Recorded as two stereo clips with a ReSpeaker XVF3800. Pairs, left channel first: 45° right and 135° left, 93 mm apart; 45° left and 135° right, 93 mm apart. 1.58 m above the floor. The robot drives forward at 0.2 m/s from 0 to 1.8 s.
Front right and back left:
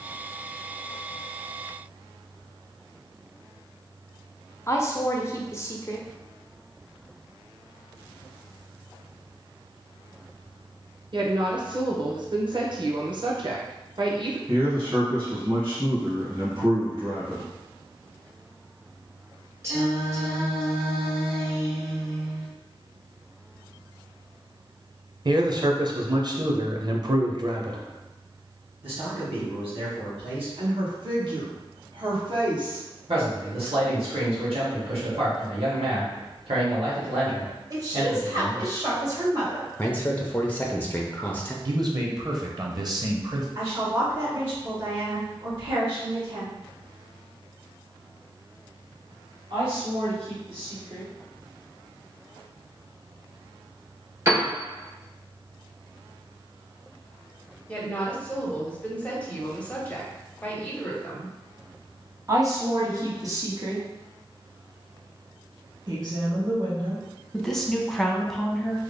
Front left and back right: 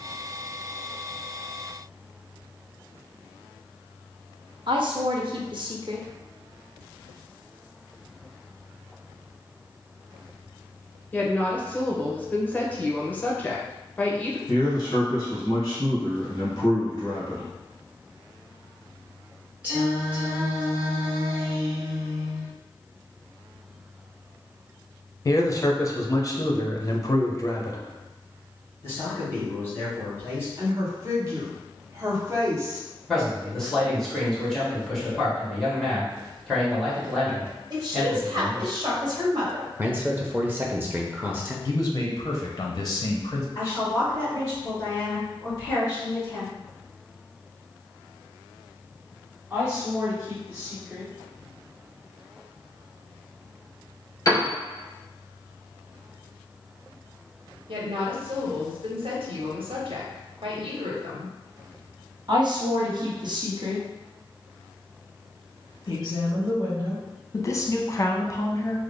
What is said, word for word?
I swore to keep the secret. Yet not a syllable has been said to you on the subject, right, Eve? Here the circus was much smoother and improved rapidly. Time. Here the circus was much smoother and improved rapidly. The soccer beam was therefore placed, and her figure, her face. Presently, the sliding screens were gently pushed apart, and a young man, carrying a lighted lantern, if she is half as sharp as her mother. Transferred to forty-second Street, cross ten. He was made perfect on this same principle. I shall walk that ridgepole, Diana, or perish in the attempt. I swore to keep the secret. Yet not a syllable has been said to you on the subject, by either of them. I swore to keep the secret. He examined the window. With this new crown upon her,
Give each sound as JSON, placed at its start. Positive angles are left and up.
{"t": 4.7, "sound": "a woman speaking", "azimuth_deg": -105, "distance_m": 0.6}
{"t": 11.1, "sound": "a woman speaking", "azimuth_deg": 115, "distance_m": 0.7}
{"t": 14.5, "sound": "a man speaking", "azimuth_deg": 100, "distance_m": 1.6}
{"t": 19.6, "sound": "singing", "azimuth_deg": 170, "distance_m": 1.3}
{"t": 25.2, "sound": "a man speaking", "azimuth_deg": 95, "distance_m": 0.6}
{"t": 28.8, "sound": "a man speaking", "azimuth_deg": 110, "distance_m": 2.0}
{"t": 30.6, "sound": "a woman speaking", "azimuth_deg": 165, "distance_m": 1.1}
{"t": 33.1, "sound": "a man speaking", "azimuth_deg": 130, "distance_m": 1.6}
{"t": 37.7, "sound": "a woman speaking", "azimuth_deg": -175, "distance_m": 1.3}
{"t": 39.8, "sound": "a man speaking", "azimuth_deg": -95, "distance_m": 0.5}
{"t": 41.6, "sound": "a man speaking", "azimuth_deg": 95, "distance_m": 0.6}
{"t": 43.5, "sound": "a woman speaking", "azimuth_deg": 105, "distance_m": 1.9}
{"t": 49.5, "sound": "a woman speaking", "azimuth_deg": 155, "distance_m": 1.4}
{"t": 54.2, "sound": "a piano", "azimuth_deg": 95, "distance_m": 1.9}
{"t": 57.7, "sound": "a woman speaking", "azimuth_deg": -120, "distance_m": 1.0}
{"t": 62.3, "sound": "a woman speaking", "azimuth_deg": -170, "distance_m": 1.0}
{"t": 65.9, "sound": "a woman speaking", "azimuth_deg": 90, "distance_m": 1.7}
{"t": 67.3, "sound": "a woman speaking", "azimuth_deg": 40, "distance_m": 0.6}